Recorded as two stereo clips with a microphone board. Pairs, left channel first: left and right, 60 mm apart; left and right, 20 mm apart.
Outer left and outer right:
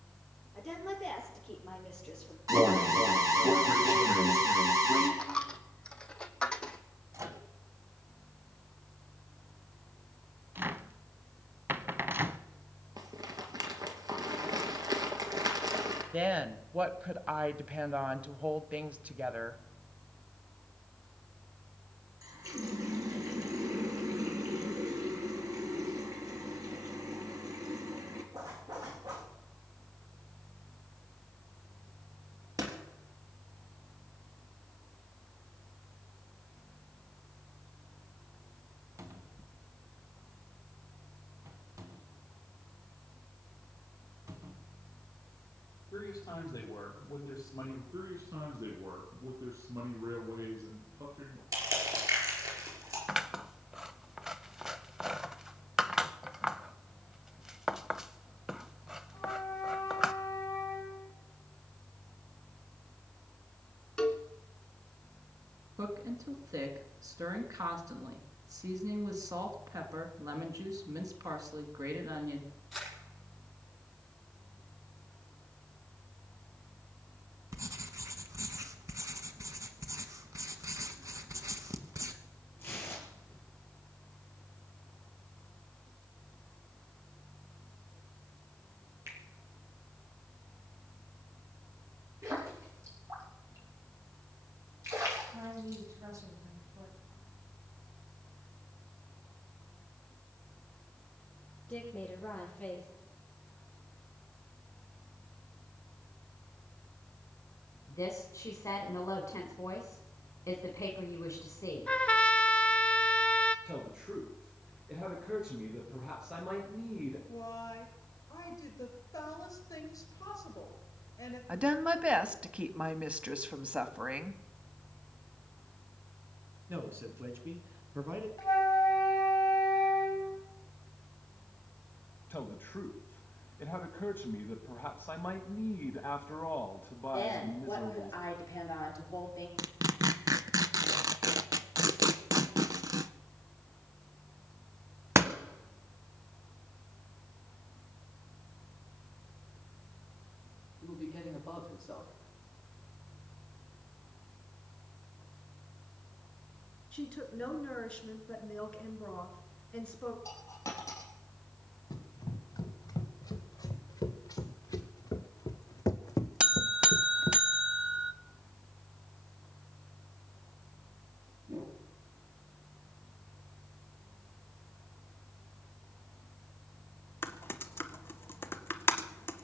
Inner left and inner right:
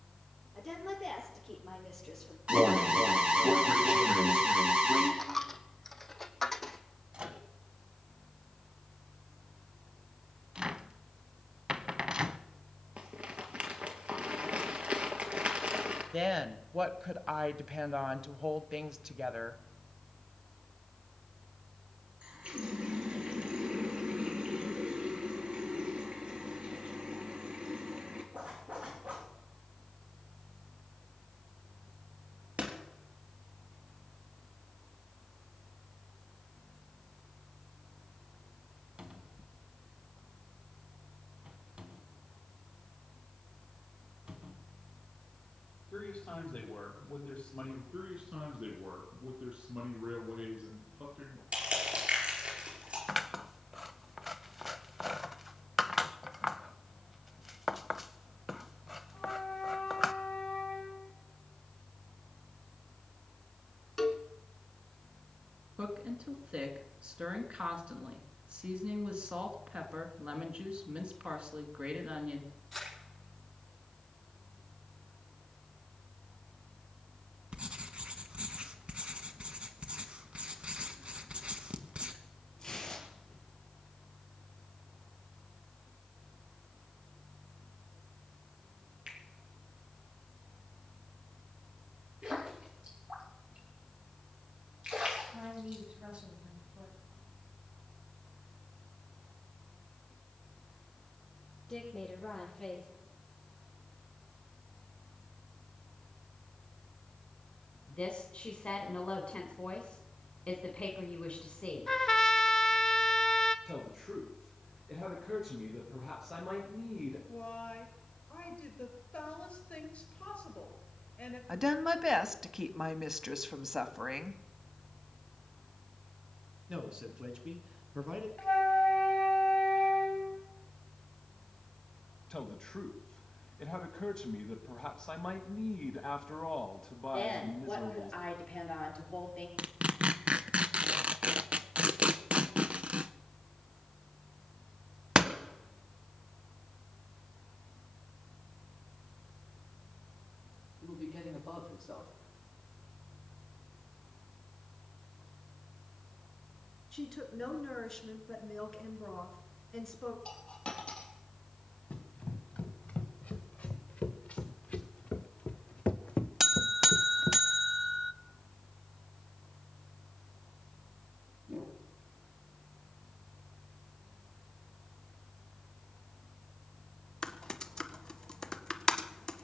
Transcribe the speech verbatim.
I done my best to keep my mistress from... Then, what could I depend on to hold things together? Various times they work with their smutty various times they work with their smutty railways and puffing. Cook until thick, stirring constantly, seasoning with salt, pepper, lemon juice, minced parsley, grated onion. Mine needs expression with my foot. Dick made a wry face. This, she said in a low, tense voice, is the paper you wish to see. Tell the truth. It had occurred to me that perhaps I might need... Why, I did the foulest things possible. And if... I done my best to keep my mistress from suffering. No, said Fledgeby, provided... Tell the truth. It had occurred to me that perhaps I might need, after all, to buy then, a miserable... what could I depend on to hold things... He will be getting above himself. She took no nourishment but milk and broth, and spoke...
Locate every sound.
0.5 s a woman speaking: centre (ahead or behind), 7.5 m; by 2.4 s 10° left (ahead or behind), 8 m
2.5 s an alarm: 60° right (ahead or behind), 3 m
5.2 s a dropped coin: 15° left (ahead or behind), 1.2 m
7.1 s a microwave: 50° right (ahead or behind), 1.5 m
10.6 s a cupboard door: 35° right (ahead or behind), 0.7 m
13.0 s a rattle: 75° right (ahead or behind), 1.7 m
16.1 s a woman speaking: 20° right (ahead or behind), 1.0 m
22.2 s a running tap: 65° right (ahead or behind), 2.5 m
28.3 s a zipper: 85° right, 6 m
32.6 s a door slam: 75° right (ahead or behind), 3 m
39.0 s a cupboard door: 50° right (ahead or behind), 1.8 m
45.9 s a man speaking: 65° left (ahead or behind), 5 m
47.9 s a man speaking: 60° right (ahead or behind), 6.5 m
51.5 s crushing: 70° right (ahead or behind), 5.5 m
53.1 s scissors: 5° right (ahead or behind), 0.6 m
59.1 s a flute: 40° left (ahead or behind), 5.5 m
64.0 s a cowbell: 10° left (ahead or behind), 1.9 m
65.8 s a woman speaking: 65° right (ahead or behind), 3 m
72.7 s a camera shutter: centre (ahead or behind), 7 m
77.5 s writing: 55° right (ahead or behind), 1.3 m
82.6 s tearing paper: 30° left (ahead or behind), 6 m
89.1 s a finger snap: 45° right (ahead or behind), 3.5 m
92.2 s a splash: 55° right (ahead or behind), 7.5 m
95.3 s a woman speaking: 60° right (ahead or behind), 6.5 m
101.7 s a woman speaking: 20° left (ahead or behind), 7 m
107.9 s a woman speaking: 55° left (ahead or behind), 2 m
111.9 s a trumpet: 20° left (ahead or behind), 0.8 m
113.7 s a man speaking: 10° right (ahead or behind), 3.5 m
117.3 s a woman speaking: 65° left (ahead or behind), 4.5 m
121.5 s a woman speaking: 20° right (ahead or behind), 1.1 m
126.7 s a man speaking: 40° right (ahead or behind), 2.5 m
128.4 s a flute: 70° left (ahead or behind), 5.5 m
132.3 s a man speaking: 35° left (ahead or behind), 1.3 m
137.1 s a woman speaking: 55° left (ahead or behind), 5 m
139.6 s tearing paper: 70° right (ahead or behind), 0.6 m
145.2 s a door slam: 45° right (ahead or behind), 1.0 m
150.8 s a man speaking: 5° left (ahead or behind), 7.5 m
156.9 s a woman speaking: 15° left (ahead or behind), 3 m
160.2 s a dropped coin: 50° left (ahead or behind), 4 m
161.9 s running footsteps: 85° left, 3 m; by 167.4 s 15° left (ahead or behind), 0.5 m
166.4 s a buzzer: 15° right (ahead or behind), 0.8 m
171.4 s a whoosh: 65° right (ahead or behind), 3.5 m
177.2 s typing on a keyboard: 40° left (ahead or behind), 1.0 m